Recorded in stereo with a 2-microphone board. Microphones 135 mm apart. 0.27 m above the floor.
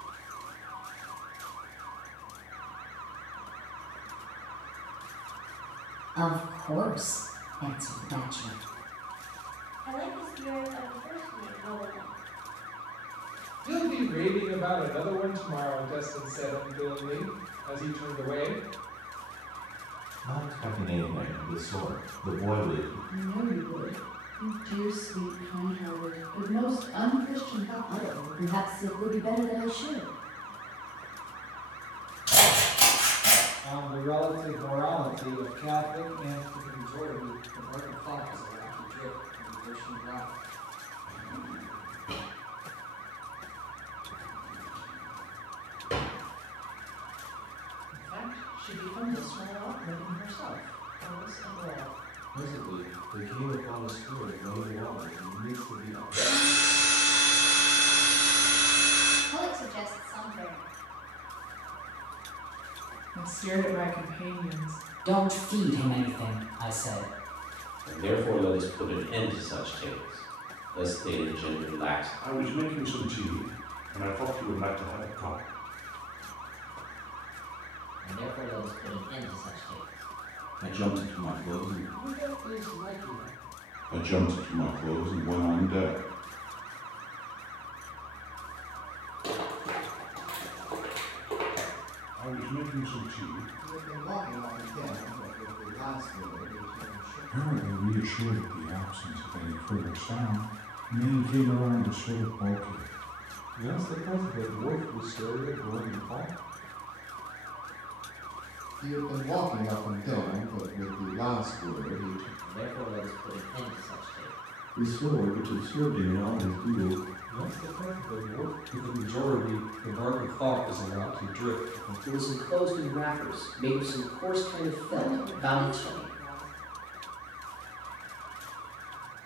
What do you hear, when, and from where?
6.2 s a woman speaking: 35° right (ahead or behind), 1.0 m
9.8 s a woman speaking: 5° right (ahead or behind), 1.1 m
13.7 s a woman speaking: 10° right (ahead or behind), 0.9 m
20.2 s a man speaking: 30° right (ahead or behind), 1.0 m
23.1 s a woman speaking: 40° left (ahead or behind), 1.6 m
27.9 s a woman speaking: 50° left (ahead or behind), 1.7 m
32.3 s scissors: 40° left (ahead or behind), 0.9 m
33.6 s a man speaking: 35° left (ahead or behind), 1.1 m
36.5 s a man speaking: 40° left (ahead or behind), 1.6 m
41.1 s a drawer: 65° left (ahead or behind), 1.8 m
47.9 s a woman speaking: 15° right (ahead or behind), 0.9 m
52.3 s a man speaking: 40° left (ahead or behind), 1.3 m
56.1 s a drill: 20° right (ahead or behind), 1.9 m
59.3 s a woman speaking: centre (ahead or behind), 1.6 m
63.1 s a woman speaking: 15° left (ahead or behind), 1.4 m
65.0 s a man speaking: 25° left (ahead or behind), 1.2 m
67.9 s a man speaking: centre (ahead or behind), 1.4 m
72.2 s a man speaking: 30° right (ahead or behind), 1.7 m
78.0 s a man speaking: 60° left (ahead or behind), 1.7 m
80.6 s a man speaking: 15° left (ahead or behind), 1.3 m
82.0 s a man speaking: 20° right (ahead or behind), 0.9 m
83.9 s a man speaking: 40° left (ahead or behind), 1.6 m
89.2 s a rattle: 40° right (ahead or behind), 0.7 m
92.2 s a man speaking: 15° left (ahead or behind), 1.1 m
93.6 s a man speaking: 30° left (ahead or behind), 1.9 m
97.3 s a man speaking: 20° left (ahead or behind), 1.0 m
103.6 s a man speaking: 25° right (ahead or behind), 1.2 m
108.8 s a man speaking: 30° left (ahead or behind), 1.1 m
112.4 s a man speaking: 20° left (ahead or behind), 1.3 m
114.8 s a man speaking: 45° left (ahead or behind), 1.6 m
117.3 s a man speaking: 5° left (ahead or behind), 1.5 m
118.7 s a man speaking: 10° left (ahead or behind), 1.0 m
122.0 s a man speaking: centre (ahead or behind), 1.4 m
124.9 s a woman speaking: 40° left (ahead or behind), 1.1 m